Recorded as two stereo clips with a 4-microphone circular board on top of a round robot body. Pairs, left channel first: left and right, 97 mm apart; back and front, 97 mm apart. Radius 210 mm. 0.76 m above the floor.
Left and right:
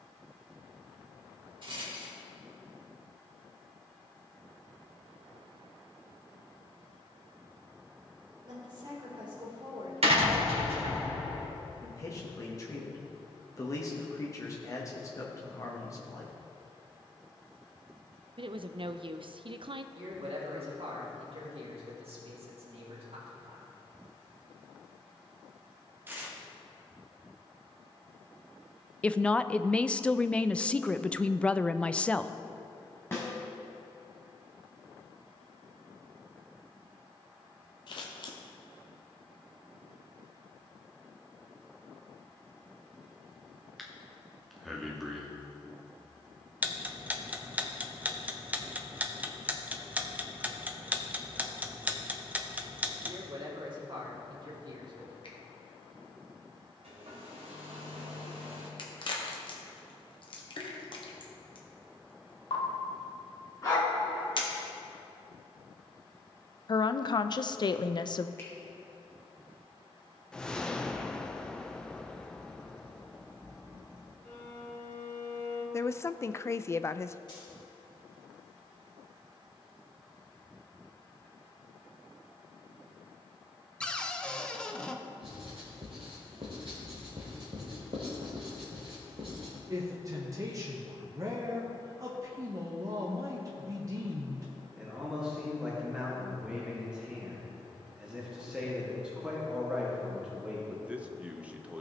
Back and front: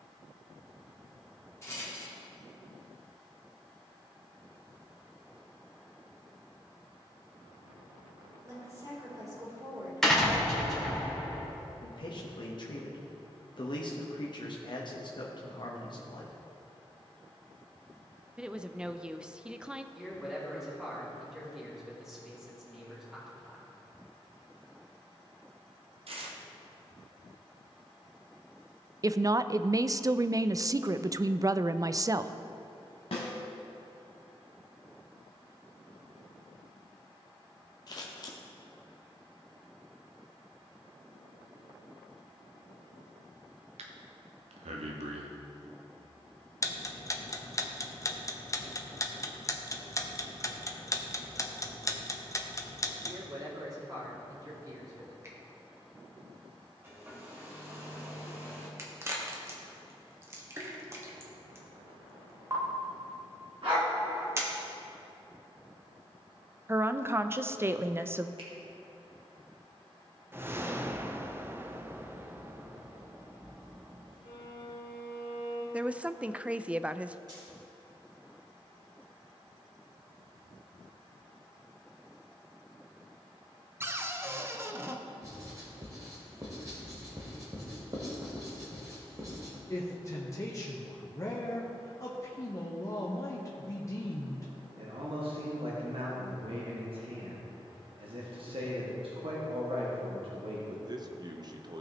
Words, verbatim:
Let the sacrifice go forward. and patiently entreated. The least of creatures adds its note to the harmonies of life. But it was of no use. He declined. Here, whatever is hard interferes with the space its neighbors occupy. If not, it may still remain a secret between brother and myself. Heavy breathing. Here, whatever is hard interferes with it. Her unconscious stateliness of There was something crazy about his... If temptation were rare, a penal law might be deemed. It almost seemed like the mountain waving its hand, as if to say that it was quite all right for her to wait. With this view, she told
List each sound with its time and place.
1.6 s a rattle: 120° right, 2.5 m
8.4 s a woman speaking: 55° right, 2.5 m
10.0 s a door slam: 95° right, 2 m
11.8 s a man speaking: 145° left, 1.2 m
18.4 s a woman speaking: 80° right, 0.6 m
19.9 s a man speaking: 90° right, 2.5 m
26.1 s tearing paper: 20° right, 1.2 m
29.0 s a woman speaking: 20° left, 0.5 m
33.1 s a snare drum: 155° left, 1.0 m
37.9 s scissors: 130° left, 0.6 m
43.8 s breathing: straight ahead, 0.7 m
46.6 s ticking: 155° right, 1.0 m
53.0 s a man speaking: 50° right, 2.5 m
55.2 s a finger snap: 60° left, 1.6 m
56.8 s a hair dryer: 70° right, 1.3 m
58.8 s a crack: 60° left, 1.5 m
63.6 s a dog barking: 35° left, 2.5 m
66.7 s a woman speaking: 60° left, 0.6 m
68.4 s a finger snap: 25° left, 2 m
70.3 s a whoosh: 20° left, 0.9 m
74.2 s a violin: 160° left, 2.5 m
75.7 s a woman speaking: 65° left, 0.5 m
77.3 s a dropped coin: 45° left, 3 m
83.8 s a cupboard door: 20° left, 1.1 m
85.2 s writing: 60° right, 0.6 m
89.7 s a man speaking: 135° right, 1.2 m
94.8 s a man speaking: 10° right, 1.8 m
100.7 s a man speaking: 20° right, 1.1 m